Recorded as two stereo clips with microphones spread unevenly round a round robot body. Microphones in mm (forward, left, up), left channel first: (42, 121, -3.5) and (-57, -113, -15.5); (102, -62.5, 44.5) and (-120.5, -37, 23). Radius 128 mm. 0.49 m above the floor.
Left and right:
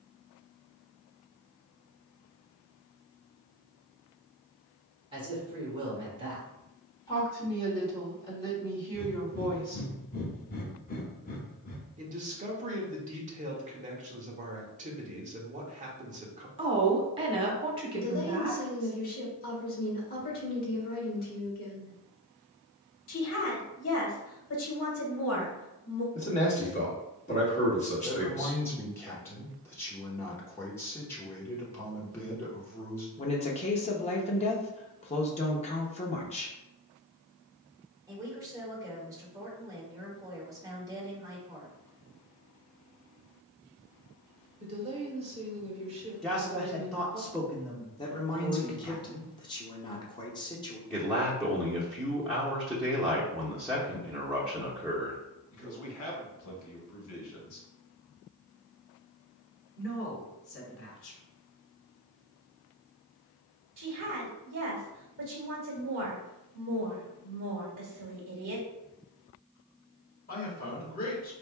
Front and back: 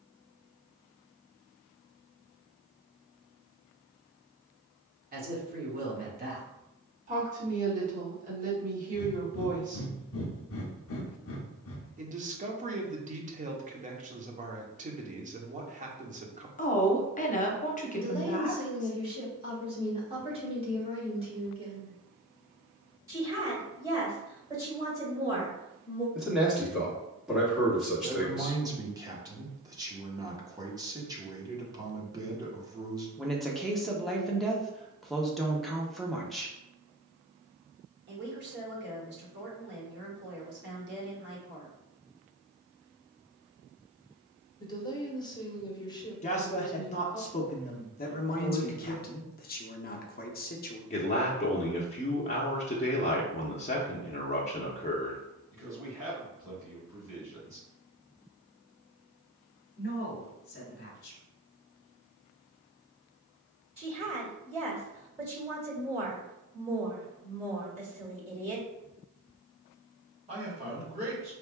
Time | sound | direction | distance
5.1 | a man speaking | 175° right | 1.4 m
7.1 | a woman speaking | 140° left | 1.8 m
8.9 | breathing | 10° left | 0.8 m
12.0 | a man speaking | 160° right | 0.9 m
16.6 | a woman speaking | 55° right | 0.9 m
17.9 | a woman speaking | 115° left | 1.5 m
23.1 | a woman speaking | 100° left | 1.8 m
26.1 | a man speaking | 100° left | 1.4 m
28.0 | a man speaking | 145° left | 1.0 m
33.2 | a woman speaking | 95° left | 0.7 m
38.1 | a woman speaking | 175° left | 1.7 m
44.6 | a woman speaking | 75° right | 1.0 m
46.2 | a man speaking | 25° right | 0.7 m
48.0 | a man speaking | straight ahead | 0.8 m
50.9 | a man speaking | 25° right | 0.8 m
55.5 | a man speaking | 100° left | 2 m
59.8 | a woman speaking | 35° left | 1.4 m
63.8 | a woman speaking | 135° right | 1.7 m
70.3 | a man speaking | 120° left | 1.7 m